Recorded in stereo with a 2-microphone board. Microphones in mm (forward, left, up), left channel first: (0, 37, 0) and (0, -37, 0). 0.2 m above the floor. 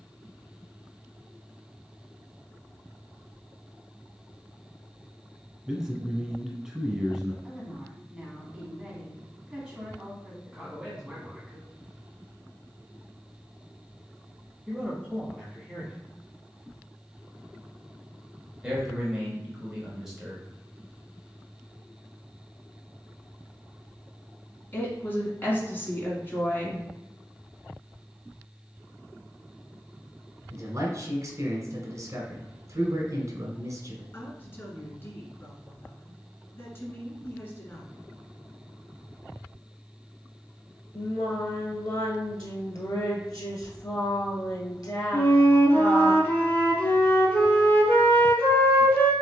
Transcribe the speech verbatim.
Vincent remained two years in the Eleanor, now in Reading, treasurer of her God, where's my mic? He wrote a poem after hearing it. There to remain equally undisturbed. It was an ecstasy of joy. The delight she experienced at the discovery threw her into a mischievous. I want to tell you indeed, Ralph Morgan, that to me he has denied. My London Bridge is falling down.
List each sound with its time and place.
5.7 s a man speaking: 5° right (ahead or behind), 1.1 m
7.4 s a woman speaking: 10° right (ahead or behind), 1.5 m
10.4 s a man speaking: 10° right (ahead or behind), 1.6 m
14.7 s a man speaking: 5° right (ahead or behind), 1.6 m
18.6 s a man speaking: 10° right (ahead or behind), 2 m
24.7 s a woman speaking: 30° left (ahead or behind), 1.6 m
30.5 s a man speaking: 45° right (ahead or behind), 1.5 m
34.1 s a woman speaking: 35° left (ahead or behind), 1.8 m
41.0 s singing: 55° left (ahead or behind), 1.2 m
45.1 s a flute: 35° left (ahead or behind), 0.9 m